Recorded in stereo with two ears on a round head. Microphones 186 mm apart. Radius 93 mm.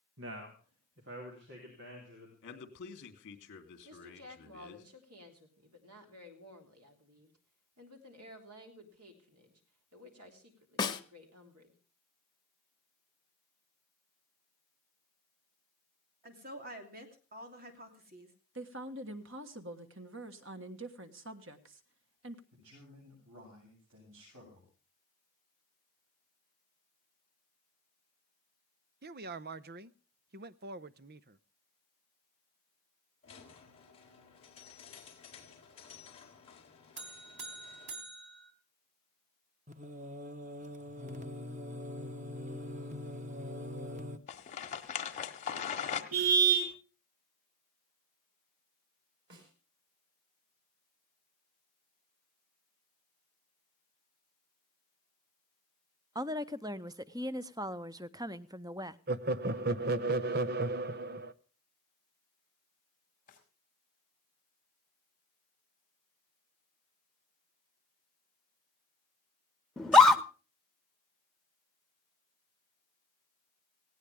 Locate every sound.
0.2 s a man speaking: 65° right (ahead or behind), 1.6 m; by 2.3 s 60° right (ahead or behind), 4.5 m
2.4 s a man speaking: 60° left (ahead or behind), 3 m
3.9 s a woman speaking: 85° right, 3.5 m
10.8 s a snare drum: 20° left (ahead or behind), 1.1 m
16.2 s a woman speaking: 50° right (ahead or behind), 3 m
18.6 s a woman speaking: 65° right (ahead or behind), 1.5 m
22.5 s a man speaking: 75° right (ahead or behind), 7 m
29.0 s a man speaking: 50° right (ahead or behind), 0.6 m
33.2 s a squeak: 30° left (ahead or behind), 3.5 m
37.0 s a buzzer: 55° right (ahead or behind), 2.5 m
39.7 s singing: 35° right (ahead or behind), 1.0 m
44.3 s a rattle: 35° left (ahead or behind), 1.4 m
46.1 s a car horn: 80° right, 8.5 m
49.3 s a snare drum: 55° right (ahead or behind), 4.5 m
56.1 s a woman speaking: 20° right (ahead or behind), 0.6 m
59.1 s laughter: 50° right (ahead or behind), 0.8 m
63.3 s a drawer: 40° left (ahead or behind), 6 m
69.8 s a scream: 5° left (ahead or behind), 0.8 m